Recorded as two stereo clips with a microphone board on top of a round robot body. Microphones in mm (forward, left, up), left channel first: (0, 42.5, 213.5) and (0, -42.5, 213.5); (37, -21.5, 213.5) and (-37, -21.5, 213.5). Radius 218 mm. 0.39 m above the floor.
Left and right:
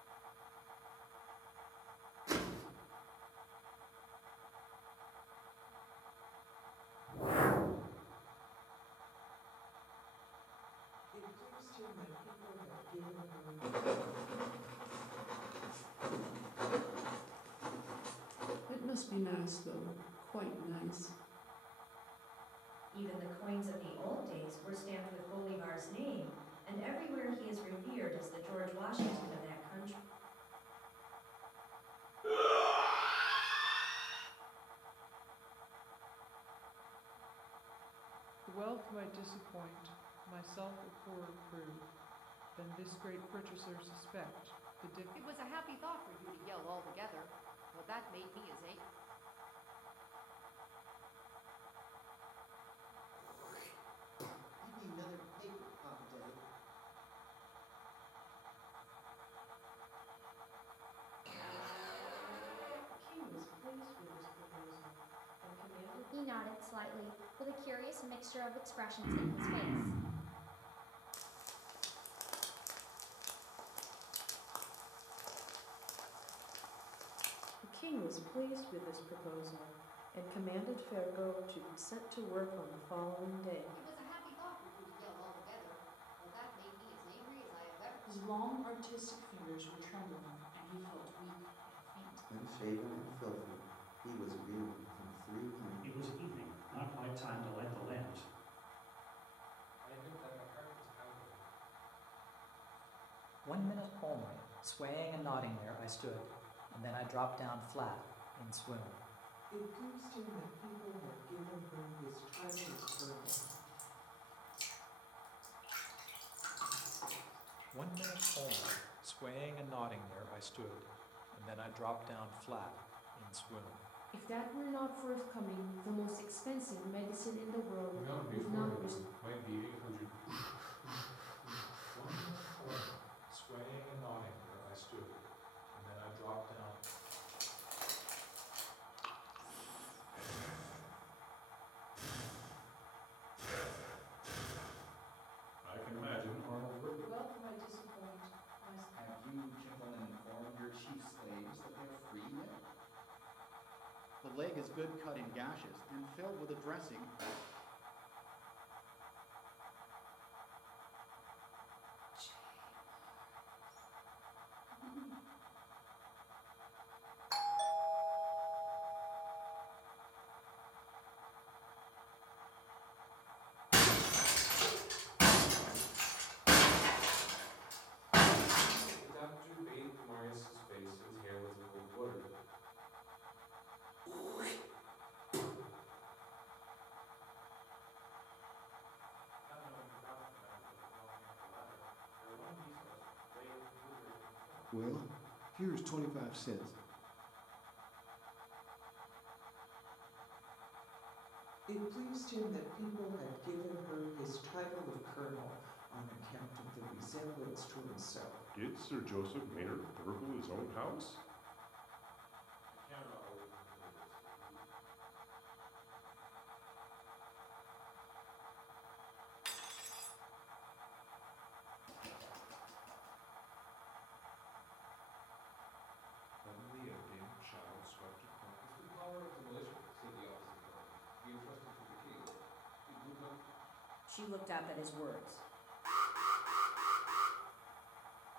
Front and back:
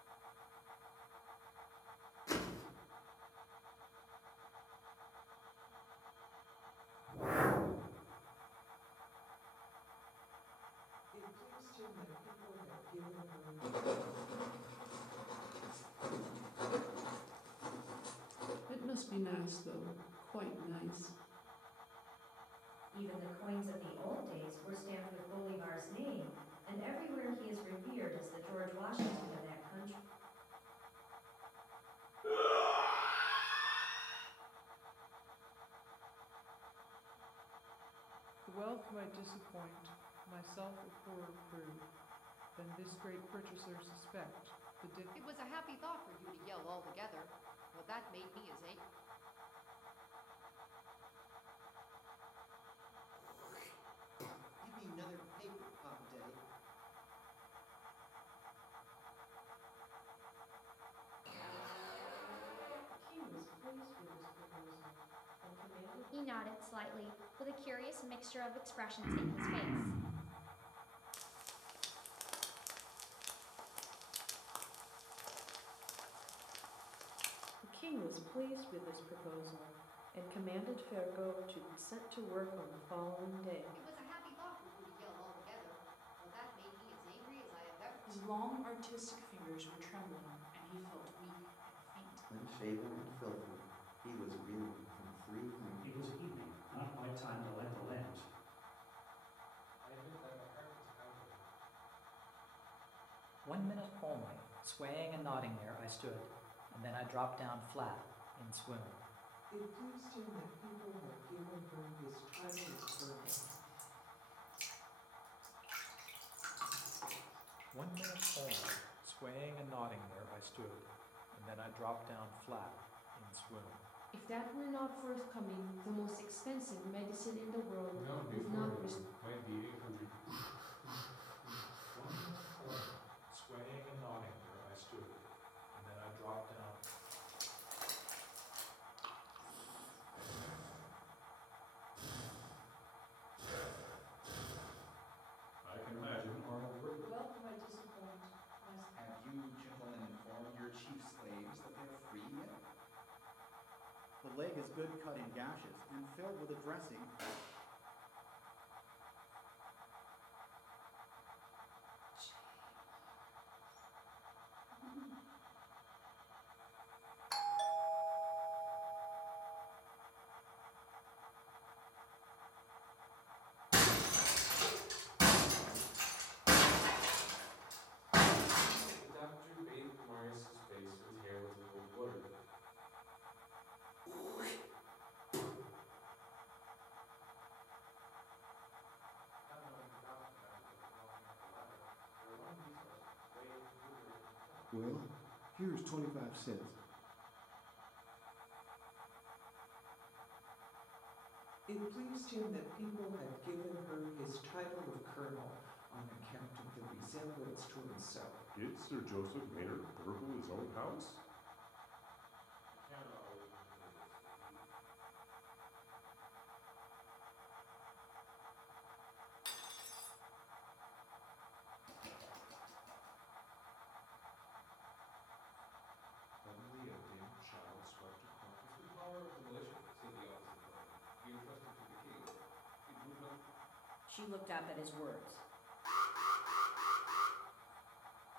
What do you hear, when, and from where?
2.3 s a whoosh: 40° right, 0.9 m
7.1 s a whoosh: 105° left, 1.1 m
11.1 s a woman speaking: 140° left, 3 m
13.6 s writing: 10° left, 0.5 m
18.7 s a woman speaking: 50° left, 1.0 m
22.9 s a woman speaking: straight behind, 3 m
29.0 s a snare drum: 135° right, 1.2 m
32.2 s a shout: 10° left, 0.9 m
38.5 s a woman speaking: 145° right, 0.8 m
45.1 s a woman speaking: 55° right, 0.9 m
53.1 s throat clearing: 45° left, 0.6 m
54.6 s a man speaking: 85° right, 1.4 m
61.2 s a zipper: 10° right, 3.5 m
62.9 s a woman speaking: 5° right, 3.5 m
66.1 s a woman speaking: 80° right, 1.0 m
69.0 s throat clearing: 115° right, 1.0 m
71.1 s frying: 90° left, 0.9 m
77.6 s a woman speaking: 130° left, 0.9 m
83.7 s a woman speaking: 105° left, 1.5 m
88.1 s a woman speaking: 95° left, 1.7 m
92.3 s a man speaking: 60° left, 1.7 m
95.8 s a man speaking: 5° right, 3.5 m
99.8 s a man speaking: 5° right, 3 m
103.5 s a man speaking: 125° left, 1.0 m
109.5 s a woman speaking: 150° left, 1.8 m
112.3 s dripping: 110° left, 1.4 m
117.7 s a man speaking: straight behind, 0.8 m
124.1 s a woman speaking: 55° left, 1.4 m
127.9 s a man speaking: 30° right, 2.5 m
130.3 s breathing: 170° right, 1.1 m
131.9 s a man speaking: 120° left, 2 m
136.8 s frying: 160° right, 3.5 m
139.0 s breathing: 175° left, 0.5 m
145.6 s a man speaking: 30° right, 2.5 m
147.0 s a woman speaking: 40° left, 2 m
148.9 s a man speaking: 75° left, 2.5 m
154.2 s a man speaking: 160° right, 1.0 m
157.2 s a gunshot: 90° right, 1.8 m
162.2 s whispering: straight ahead, 3 m
164.7 s a giggle: 165° left, 1.2 m
167.3 s a doorbell: 85° right, 1.7 m
173.7 s breaking glass: 160° left, 3 m
179.0 s a man speaking: 145° left, 3 m
184.1 s throat clearing: 35° right, 1.5 m
189.5 s a man speaking: straight ahead, 3 m
194.7 s a man speaking: 170° left, 0.9 m
201.7 s a woman speaking: 60° left, 1.7 m
208.5 s a man speaking: 15° left, 0.9 m
212.7 s a man speaking: 175° left, 3 m
219.4 s cutlery clinking: 5° right, 0.8 m
221.9 s a bird: 160° right, 3.5 m
226.4 s a man speaking: 35° left, 1.4 m
228.6 s a man speaking: 55° left, 2.5 m
232.3 s a bell: 70° right, 0.8 m
234.1 s a woman speaking: 50° left, 1.0 m
235.8 s an alarm: 35° right, 1.1 m